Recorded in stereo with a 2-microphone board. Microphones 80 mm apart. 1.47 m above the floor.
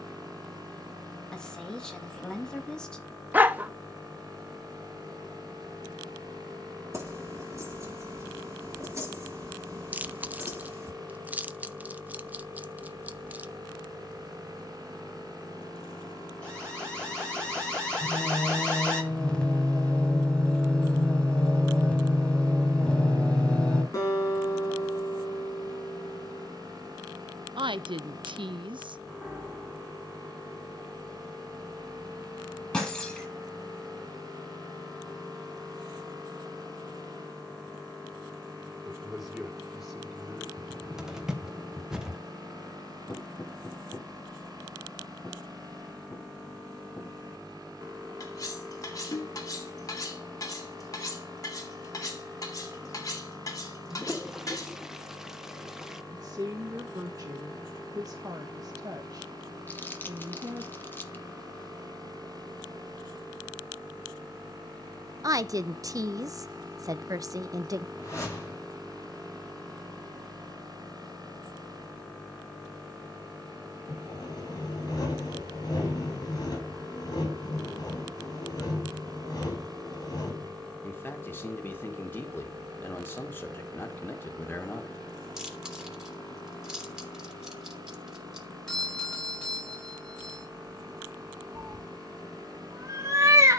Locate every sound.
1.3 s a woman speaking: 10° left (ahead or behind), 2.5 m
3.3 s a dog barking: 20° right (ahead or behind), 0.8 m
6.9 s keys jangling: 35° right (ahead or behind), 2.5 m
9.9 s chewing: 20° right (ahead or behind), 0.6 m
16.4 s an alarm: 20° left (ahead or behind), 8.5 m
18.0 s singing: 10° left (ahead or behind), 2.5 m
23.9 s a guitar: 45° left (ahead or behind), 5 m
27.6 s a woman speaking: 85° right, 0.5 m
29.2 s a piano: 5° right (ahead or behind), 3 m
32.7 s breaking glass: 10° left (ahead or behind), 9 m
38.8 s a man speaking: centre (ahead or behind), 4 m
40.6 s a cupboard door: 5° right (ahead or behind), 1.5 m
43.1 s knocking: 40° left (ahead or behind), 7 m
48.2 s cutlery clinking: 45° left (ahead or behind), 2.5 m
53.9 s a toilet flushing: 5° right (ahead or behind), 0.7 m
56.1 s a woman speaking: 45° right (ahead or behind), 1.4 m
59.7 s crumpling: 25° left (ahead or behind), 1.2 m
65.2 s a woman speaking: 45° right (ahead or behind), 0.7 m
68.0 s a whoosh: 35° left (ahead or behind), 5.5 m
73.9 s sawing: 50° left (ahead or behind), 3.5 m
80.8 s a man speaking: 25° left (ahead or behind), 1.7 m
85.4 s chewing: 5° right (ahead or behind), 3 m
88.7 s a doorbell: 10° left (ahead or behind), 5 m
91.5 s a cat meowing: 35° right (ahead or behind), 1.7 m